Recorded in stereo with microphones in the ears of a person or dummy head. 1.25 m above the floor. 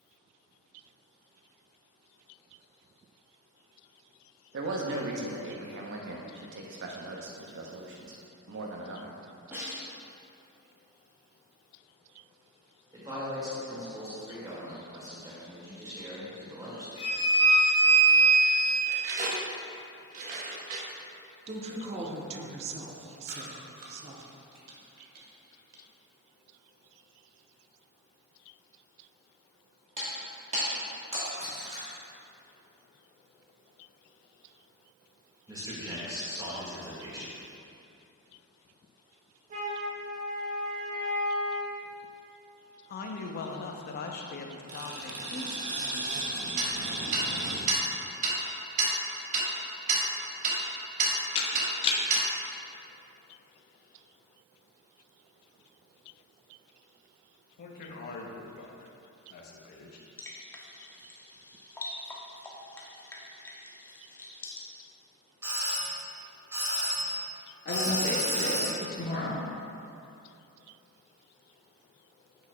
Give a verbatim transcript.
There was no reason that Abraham Lincoln should take special notice of his resolutions, more than another. It violates the principles of free government by subjecting the judiciary to the legislature. Don't recall her to herself, he said, smiling. Mister Jenks saw his hesitation. I knew well enough that I should be able to dominate each. What can I do about it? Asked the agent. I will fix this tomorrow.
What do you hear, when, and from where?
4.5 s a man speaking: 65° right (ahead or behind), 0.7 m
9.5 s a snare drum: 10° right (ahead or behind), 1.6 m
12.9 s a man speaking: 15° right (ahead or behind), 2.0 m
17.0 s a flute: 40° left (ahead or behind), 1.6 m
18.9 s cutlery clinking: 50° right (ahead or behind), 0.9 m
21.5 s a woman speaking: 35° right (ahead or behind), 0.8 m
23.3 s chewing: 50° right (ahead or behind), 1.5 m
30.0 s breaking glass: 35° right (ahead or behind), 1.5 m
35.5 s a man speaking: 15° right (ahead or behind), 1.6 m
39.5 s a flute: 40° right (ahead or behind), 0.9 m
42.9 s a woman speaking: 55° left (ahead or behind), 0.6 m
44.7 s a squeak: 70° right (ahead or behind), 0.8 m
46.6 s ticking: 45° right (ahead or behind), 1.1 m
51.4 s a camera shutter: 30° left (ahead or behind), 0.8 m
57.6 s a man speaking: 55° left (ahead or behind), 0.7 m
60.2 s dripping: 15° left (ahead or behind), 0.6 m
65.4 s a doorbell: 15° right (ahead or behind), 1.4 m
67.7 s a woman speaking: 45° left (ahead or behind), 0.7 m